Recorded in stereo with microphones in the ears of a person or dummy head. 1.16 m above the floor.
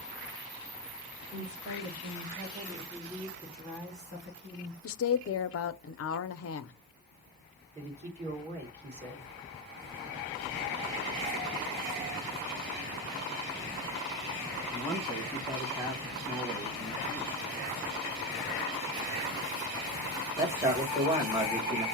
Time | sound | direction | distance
1.3 | a woman speaking | 25° right (ahead or behind) | 1.6 m
4.8 | a woman speaking | 55° left (ahead or behind) | 0.5 m
7.8 | a man speaking | 35° right (ahead or behind) | 2.0 m
14.7 | a man speaking | 5° right (ahead or behind) | 1.1 m
20.4 | a man speaking | 20° right (ahead or behind) | 1.4 m